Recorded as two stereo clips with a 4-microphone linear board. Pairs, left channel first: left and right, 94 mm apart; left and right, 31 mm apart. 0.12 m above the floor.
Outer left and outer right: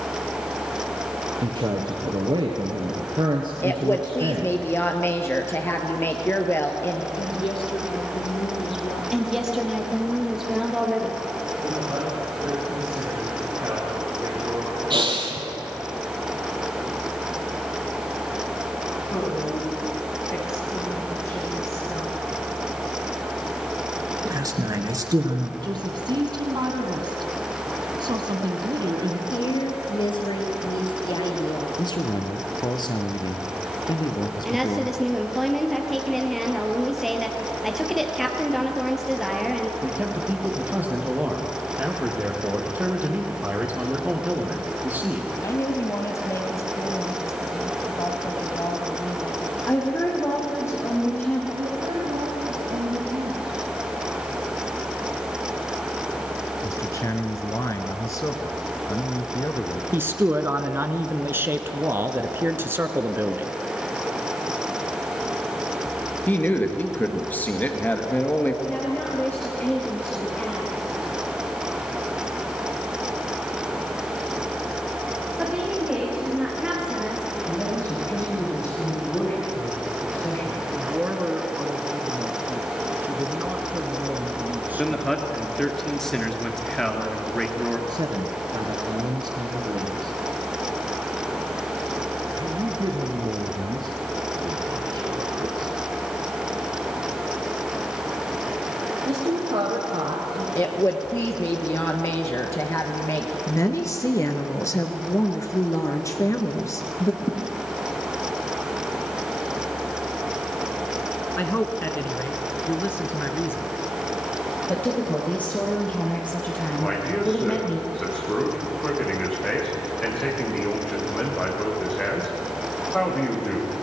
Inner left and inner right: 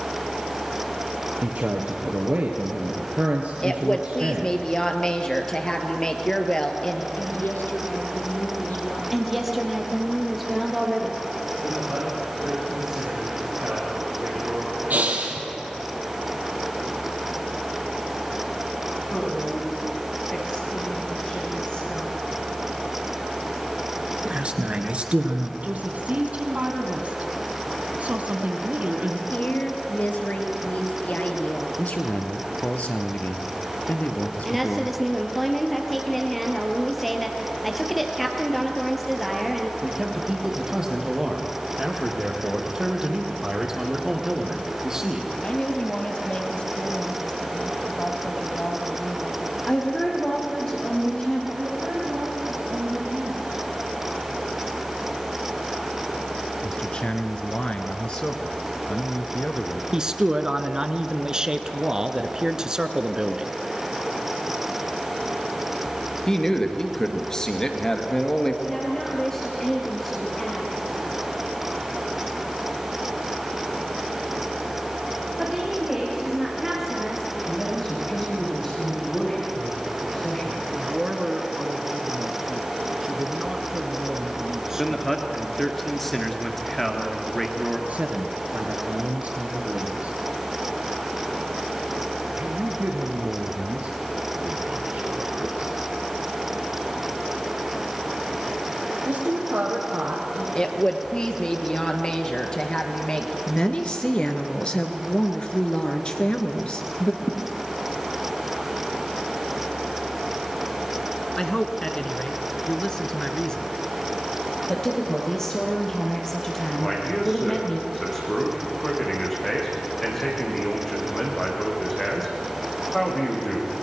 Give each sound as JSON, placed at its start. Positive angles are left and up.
{"t": 1.4, "sound": "a man speaking", "side_deg": -55, "distance_m": 2.0}
{"t": 3.6, "sound": "a woman speaking", "side_deg": 25, "distance_m": 2.0}
{"t": 7.2, "sound": "a woman speaking", "side_deg": 65, "distance_m": 3.5}
{"t": 9.1, "sound": "a woman speaking", "side_deg": -5, "distance_m": 4.0}
{"t": 11.6, "sound": "a man speaking", "side_deg": -30, "distance_m": 6.0}
{"t": 14.9, "sound": "breathing", "side_deg": -55, "distance_m": 3.0}
{"t": 19.1, "sound": "a woman speaking", "side_deg": 35, "distance_m": 9.0}
{"t": 24.2, "sound": "a man speaking", "side_deg": -40, "distance_m": 2.0}
{"t": 25.6, "sound": "a woman speaking", "side_deg": -50, "distance_m": 3.0}
{"t": 29.3, "sound": "a woman speaking", "side_deg": 55, "distance_m": 3.0}
{"t": 31.8, "sound": "a man speaking", "side_deg": 50, "distance_m": 1.9}
{"t": 34.5, "sound": "a woman speaking", "side_deg": 0, "distance_m": 3.0}
{"t": 39.8, "sound": "a man speaking", "side_deg": -20, "distance_m": 3.5}
{"t": 45.4, "sound": "a woman speaking", "side_deg": 30, "distance_m": 2.5}
{"t": 49.7, "sound": "a woman speaking", "side_deg": 30, "distance_m": 6.0}
{"t": 51.5, "sound": "a woman speaking", "side_deg": -75, "distance_m": 6.0}
{"t": 56.6, "sound": "a man speaking", "side_deg": 35, "distance_m": 1.4}
{"t": 59.9, "sound": "a man speaking", "side_deg": -25, "distance_m": 1.1}
{"t": 66.3, "sound": "a man speaking", "side_deg": 20, "distance_m": 2.0}
{"t": 68.6, "sound": "a woman speaking", "side_deg": 15, "distance_m": 3.0}
{"t": 75.4, "sound": "a woman speaking", "side_deg": -10, "distance_m": 6.5}
{"t": 77.5, "sound": "a man speaking", "side_deg": 30, "distance_m": 10.0}
{"t": 80.7, "sound": "a man speaking", "side_deg": -20, "distance_m": 1.8}
{"t": 84.8, "sound": "a man speaking", "side_deg": 5, "distance_m": 2.0}
{"t": 87.9, "sound": "a man speaking", "side_deg": -45, "distance_m": 2.0}
{"t": 92.4, "sound": "a man speaking", "side_deg": -45, "distance_m": 2.5}
{"t": 99.0, "sound": "a woman speaking", "side_deg": -65, "distance_m": 4.0}
{"t": 100.5, "sound": "a woman speaking", "side_deg": 35, "distance_m": 1.8}
{"t": 103.5, "sound": "a woman speaking", "side_deg": 35, "distance_m": 1.6}
{"t": 107.2, "sound": "a thud", "side_deg": 20, "distance_m": 3.5}
{"t": 111.4, "sound": "a man speaking", "side_deg": 25, "distance_m": 1.2}
{"t": 114.7, "sound": "a woman speaking", "side_deg": 15, "distance_m": 3.5}
{"t": 116.8, "sound": "a man speaking", "side_deg": 10, "distance_m": 6.5}